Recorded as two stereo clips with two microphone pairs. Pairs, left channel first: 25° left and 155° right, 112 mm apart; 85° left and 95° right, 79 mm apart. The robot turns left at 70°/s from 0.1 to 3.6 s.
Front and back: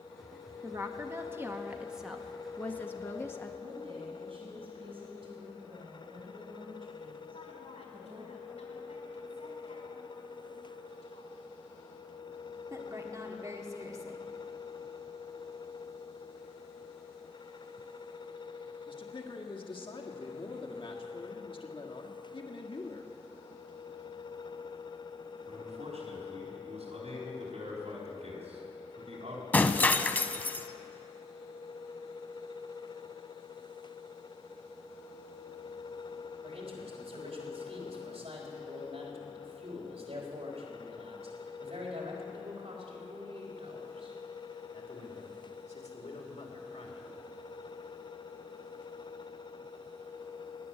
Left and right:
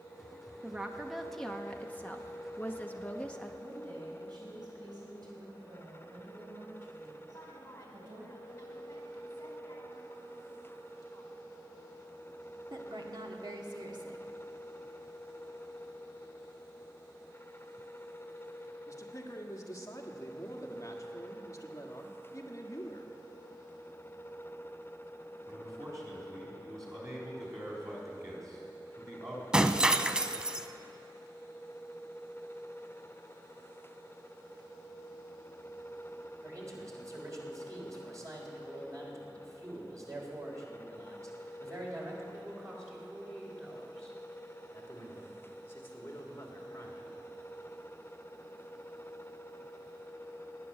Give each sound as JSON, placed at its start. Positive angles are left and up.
{"t": 0.6, "sound": "a woman speaking", "azimuth_deg": -145, "distance_m": 0.9}
{"t": 3.6, "sound": "a woman speaking", "azimuth_deg": -120, "distance_m": 5.0}
{"t": 7.3, "sound": "a woman speaking", "azimuth_deg": 30, "distance_m": 4.5}
{"t": 12.7, "sound": "a woman speaking", "azimuth_deg": -95, "distance_m": 1.8}
{"t": 18.9, "sound": "a man speaking", "azimuth_deg": 50, "distance_m": 1.5}
{"t": 25.5, "sound": "a man speaking", "azimuth_deg": -140, "distance_m": 4.5}
{"t": 29.5, "sound": "breaking glass", "azimuth_deg": -25, "distance_m": 0.6}
{"t": 36.4, "sound": "a man speaking", "azimuth_deg": -140, "distance_m": 3.5}
{"t": 42.3, "sound": "a woman speaking", "azimuth_deg": -150, "distance_m": 2.5}
{"t": 44.7, "sound": "a man speaking", "azimuth_deg": 30, "distance_m": 2.5}